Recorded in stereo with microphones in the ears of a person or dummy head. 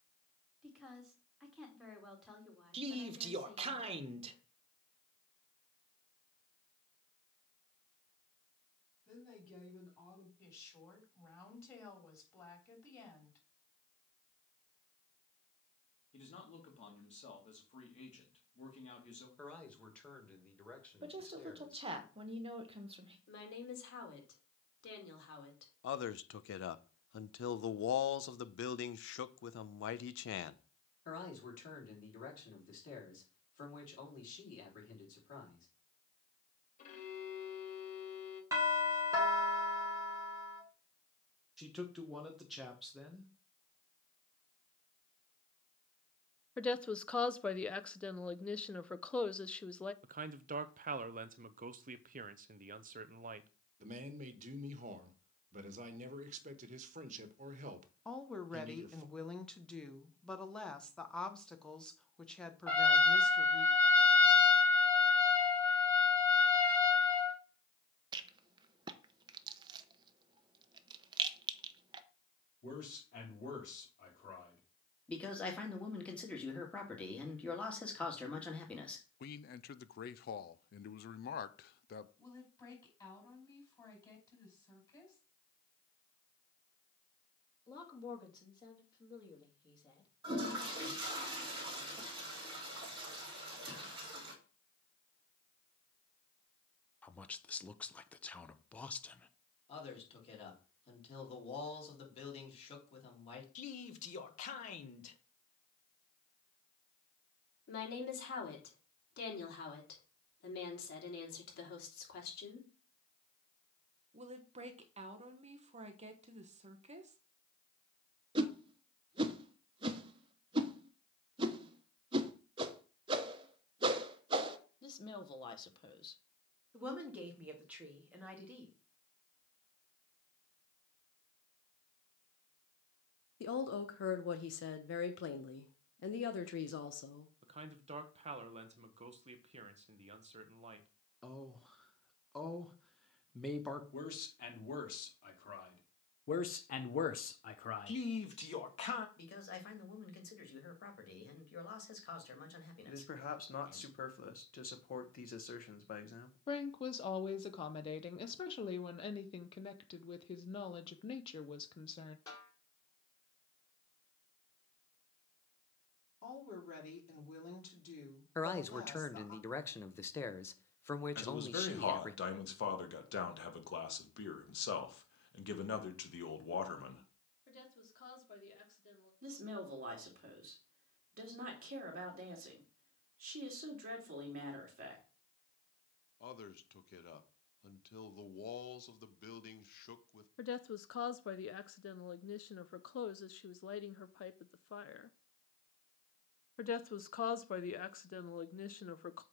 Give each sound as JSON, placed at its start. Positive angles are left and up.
{"t": 0.6, "sound": "a woman speaking", "side_deg": -5, "distance_m": 3.0}
{"t": 2.7, "sound": "a man speaking", "side_deg": -35, "distance_m": 1.2}
{"t": 9.1, "sound": "a woman speaking", "side_deg": 15, "distance_m": 3.0}
{"t": 10.4, "sound": "a woman speaking", "side_deg": 20, "distance_m": 3.5}
{"t": 16.1, "sound": "a man speaking", "side_deg": 40, "distance_m": 1.6}
{"t": 19.4, "sound": "a man speaking", "side_deg": 10, "distance_m": 2.0}
{"t": 21.0, "sound": "a woman speaking", "side_deg": -35, "distance_m": 1.2}
{"t": 23.3, "sound": "a woman speaking", "side_deg": 75, "distance_m": 2.5}
{"t": 25.8, "sound": "a man speaking", "side_deg": 80, "distance_m": 0.7}
{"t": 31.1, "sound": "a man speaking", "side_deg": 55, "distance_m": 3.5}
{"t": 36.8, "sound": "a violin", "side_deg": 50, "distance_m": 2.0}
{"t": 38.5, "sound": "a doorbell", "side_deg": -20, "distance_m": 1.7}
{"t": 41.6, "sound": "a man speaking", "side_deg": 0, "distance_m": 1.2}
{"t": 46.6, "sound": "a woman speaking", "side_deg": 10, "distance_m": 0.6}
{"t": 50.0, "sound": "a man speaking", "side_deg": -45, "distance_m": 0.5}
{"t": 53.8, "sound": "a man speaking", "side_deg": -45, "distance_m": 1.1}
{"t": 58.0, "sound": "a woman speaking", "side_deg": 0, "distance_m": 0.9}
{"t": 62.7, "sound": "a trumpet", "side_deg": 15, "distance_m": 1.6}
{"t": 68.1, "sound": "a rattle", "side_deg": -25, "distance_m": 0.7}
{"t": 72.6, "sound": "a man speaking", "side_deg": 60, "distance_m": 4.0}
{"t": 75.1, "sound": "a man speaking", "side_deg": 10, "distance_m": 1.7}
{"t": 79.2, "sound": "a man speaking", "side_deg": 50, "distance_m": 0.6}
{"t": 82.2, "sound": "a woman speaking", "side_deg": 25, "distance_m": 5.0}
{"t": 87.7, "sound": "a woman speaking", "side_deg": 30, "distance_m": 2.5}
{"t": 90.2, "sound": "a toilet flushing", "side_deg": -30, "distance_m": 2.5}
{"t": 97.0, "sound": "a man speaking", "side_deg": 10, "distance_m": 0.7}
{"t": 99.7, "sound": "a man speaking", "side_deg": 40, "distance_m": 3.0}
{"t": 103.5, "sound": "a man speaking", "side_deg": 50, "distance_m": 1.7}
{"t": 107.7, "sound": "a woman speaking", "side_deg": 65, "distance_m": 3.0}
{"t": 114.1, "sound": "a woman speaking", "side_deg": -40, "distance_m": 1.1}
{"t": 118.3, "sound": "a whoosh", "side_deg": -30, "distance_m": 0.9}
{"t": 124.8, "sound": "a woman speaking", "side_deg": 30, "distance_m": 1.1}
{"t": 126.7, "sound": "a woman speaking", "side_deg": -10, "distance_m": 2.0}
{"t": 133.4, "sound": "a woman speaking", "side_deg": 70, "distance_m": 1.0}
{"t": 137.4, "sound": "a man speaking", "side_deg": -40, "distance_m": 1.0}
{"t": 141.2, "sound": "a man speaking", "side_deg": 0, "distance_m": 0.8}
{"t": 143.9, "sound": "a man speaking", "side_deg": 60, "distance_m": 2.5}
{"t": 146.3, "sound": "a man speaking", "side_deg": 50, "distance_m": 0.7}
{"t": 147.9, "sound": "a man speaking", "side_deg": 40, "distance_m": 1.5}
{"t": 149.2, "sound": "a man speaking", "side_deg": 60, "distance_m": 1.9}
{"t": 152.9, "sound": "a man speaking", "side_deg": 50, "distance_m": 1.2}
{"t": 156.5, "sound": "a woman speaking", "side_deg": 35, "distance_m": 0.6}
{"t": 162.3, "sound": "a snare drum", "side_deg": 25, "distance_m": 3.5}
{"t": 166.2, "sound": "a woman speaking", "side_deg": 55, "distance_m": 4.0}
{"t": 168.3, "sound": "a man speaking", "side_deg": 15, "distance_m": 0.9}
{"t": 171.2, "sound": "a man speaking", "side_deg": 75, "distance_m": 1.7}
{"t": 177.5, "sound": "a woman speaking", "side_deg": 55, "distance_m": 3.0}
{"t": 179.2, "sound": "a woman speaking", "side_deg": -50, "distance_m": 2.5}
{"t": 186.2, "sound": "a man speaking", "side_deg": 60, "distance_m": 1.0}
{"t": 190.4, "sound": "a woman speaking", "side_deg": 75, "distance_m": 0.6}
{"t": 196.6, "sound": "a woman speaking", "side_deg": 50, "distance_m": 0.6}